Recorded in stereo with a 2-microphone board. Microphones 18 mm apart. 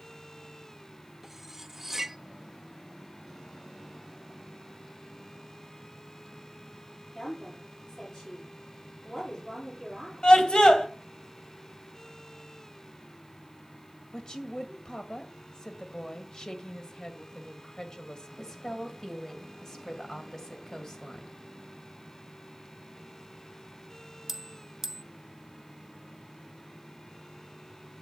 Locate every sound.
1.2 s cutlery clinking: 10° right (ahead or behind), 0.6 m
7.2 s a woman speaking: 45° left (ahead or behind), 8 m
10.2 s a scream: 60° left (ahead or behind), 2 m
14.1 s a woman speaking: 50° left (ahead or behind), 1.8 m
18.4 s a woman speaking: 30° left (ahead or behind), 2 m
24.3 s a bell: 15° right (ahead or behind), 0.9 m